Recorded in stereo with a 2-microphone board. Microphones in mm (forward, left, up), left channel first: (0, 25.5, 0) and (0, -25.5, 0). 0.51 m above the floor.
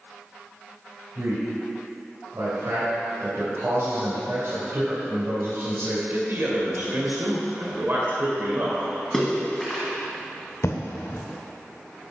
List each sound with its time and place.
1.1 s a man speaking: 55° right (ahead or behind), 3 m
6.1 s a man speaking: 45° right (ahead or behind), 2 m
9.1 s a splash: centre (ahead or behind), 2 m
10.6 s an explosion: 70° left (ahead or behind), 0.8 m